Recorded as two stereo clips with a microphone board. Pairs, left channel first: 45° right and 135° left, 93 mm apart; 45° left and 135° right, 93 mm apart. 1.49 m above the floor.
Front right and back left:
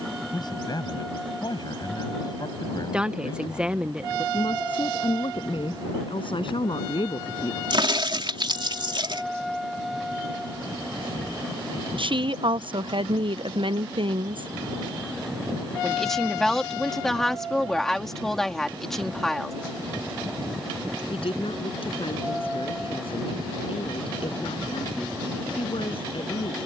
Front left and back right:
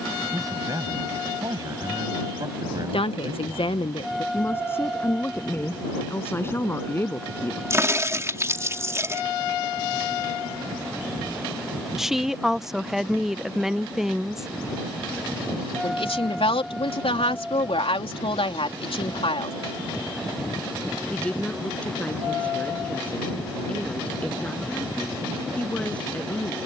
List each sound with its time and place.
0.3 s a man speaking: 85° right
2.9 s a woman speaking: 55° left
4.3 s a woman speaking: 20° right
7.7 s a crack: 165° left
12.0 s a woman speaking: 140° left
15.8 s a woman speaking: 40° left
21.1 s a woman speaking: 30° right